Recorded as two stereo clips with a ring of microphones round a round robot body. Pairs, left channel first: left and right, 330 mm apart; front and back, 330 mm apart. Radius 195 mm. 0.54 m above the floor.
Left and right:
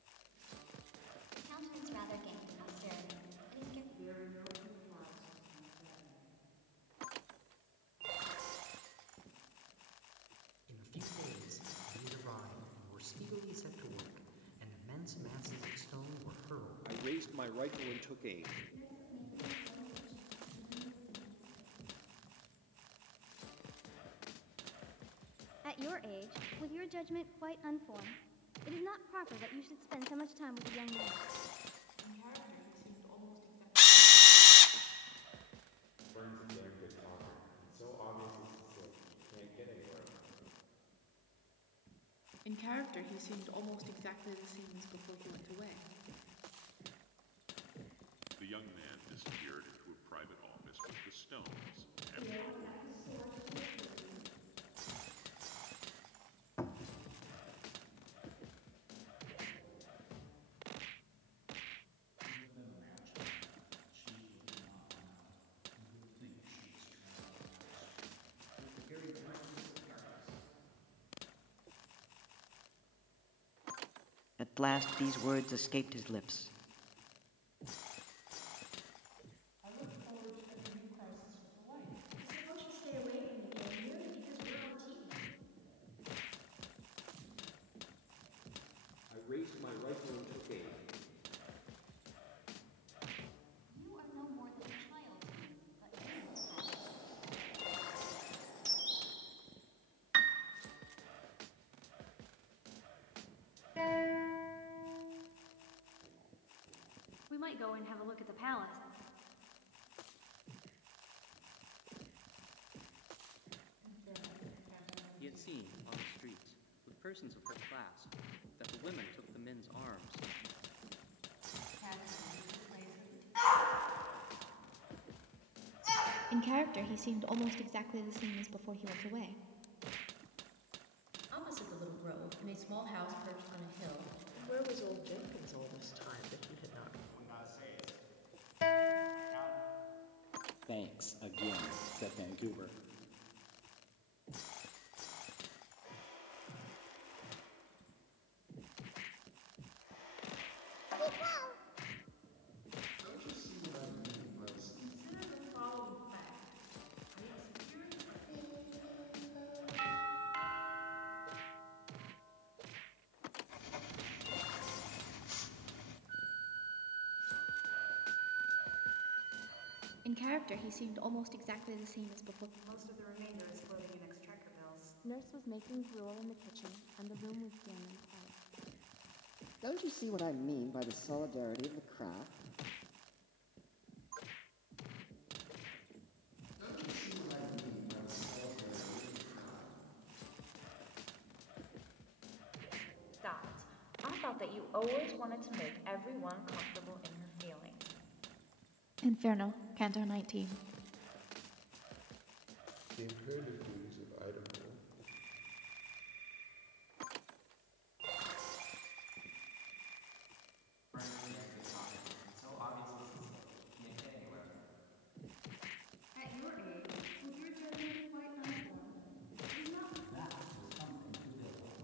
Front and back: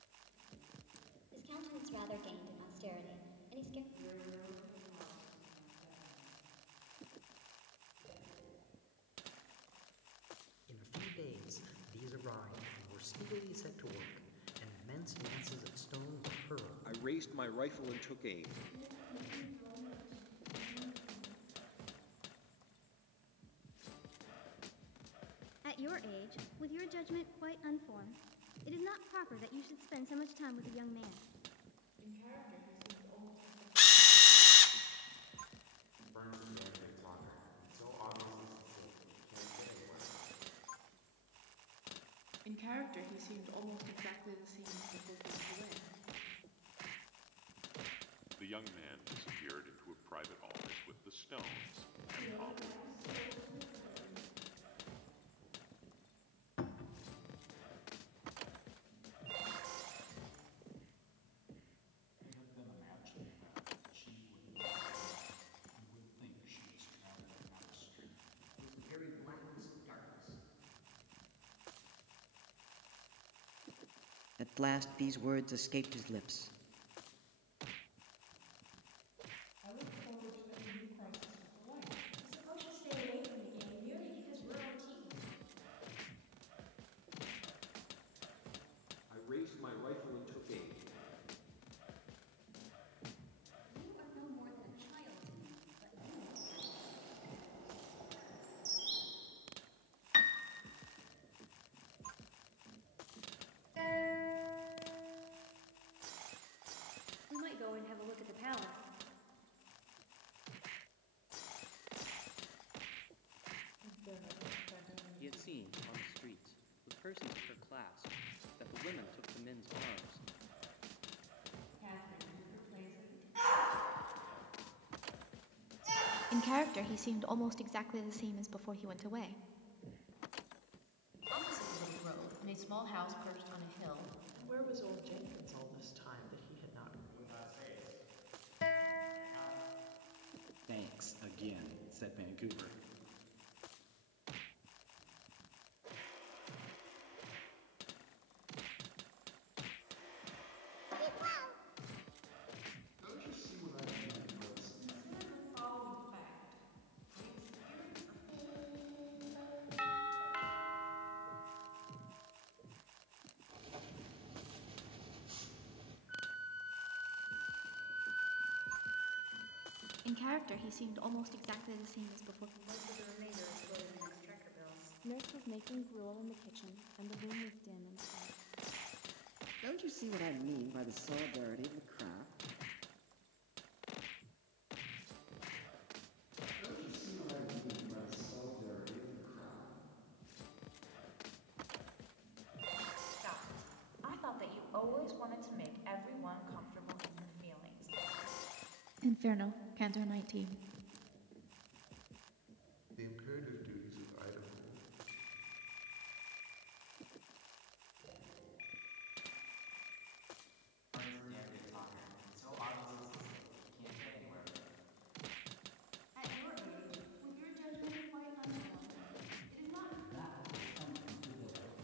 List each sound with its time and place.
1.3 s a woman speaking: 110° right, 3 m
3.9 s a woman speaking: 175° right, 6.5 m
10.7 s a man speaking: 50° right, 2 m
16.9 s a man speaking: 40° right, 1.0 m
18.7 s a woman speaking: 80° left, 10 m
25.6 s a woman speaking: 5° right, 0.7 m
32.0 s a woman speaking: 115° left, 2.5 m
33.8 s a drill: 55° left, 0.7 m
36.1 s a man speaking: 20° left, 2.5 m
42.5 s a woman speaking: 135° left, 1.7 m
48.4 s a man speaking: 95° right, 1.6 m
52.2 s a woman speaking: 150° left, 8 m
56.6 s a cupboard door: 15° left, 1.0 m
62.2 s a man speaking: 30° right, 5.5 m
68.6 s a man speaking: 25° right, 6 m
74.4 s a man speaking: 170° left, 0.6 m
79.6 s a woman speaking: 65° right, 4 m
82.2 s a woman speaking: 140° right, 8 m
89.1 s a man speaking: 35° left, 1.8 m
93.7 s a woman speaking: 120° right, 4.5 m
96.0 s a bird: 170° left, 4.5 m
100.1 s a piano: 60° right, 1.0 m
103.8 s a guitar: 175° right, 10 m
107.3 s a woman speaking: 115° left, 1.5 m
113.8 s a woman speaking: 75° right, 3 m
115.2 s a man speaking: 50° left, 0.9 m
121.8 s a woman speaking: 110° left, 4.5 m
123.3 s a shout: 110° left, 4.5 m
126.3 s a woman speaking: 90° right, 1.3 m
131.3 s a woman speaking: 25° right, 3 m
134.4 s a woman speaking: 140° left, 2 m
137.1 s a man speaking: 120° left, 4.5 m
138.6 s a guitar: 60° left, 0.8 m
140.7 s a man speaking: 160° left, 1.4 m
145.8 s a drawer: 100° left, 7 m
151.0 s a child speaking: 165° left, 0.7 m
153.0 s a man speaking: 140° right, 7.5 m
154.8 s a woman speaking: 140° left, 3.5 m
158.3 s singing: 155° left, 4.5 m
159.8 s a doorbell: 95° right, 3.5 m
163.5 s writing: 105° left, 1.0 m
166.1 s a flute: 90° right, 1.6 m
170.1 s a woman speaking: 145° right, 1.3 m
172.6 s a woman speaking: 125° right, 3 m
175.0 s a woman speaking: 35° left, 0.9 m
179.6 s a man speaking: 160° left, 0.7 m
186.6 s a man speaking: 100° left, 9 m
193.2 s a woman speaking: 175° left, 2.5 m
199.0 s a woman speaking: 175° right, 0.7 m
203.0 s a man speaking: 160° right, 2 m
205.1 s a phone ringing: 45° right, 3.5 m
210.9 s a man speaking: 40° left, 6 m
216.2 s a woman speaking: 155° left, 5.5 m
220.0 s a man speaking: 85° left, 4.5 m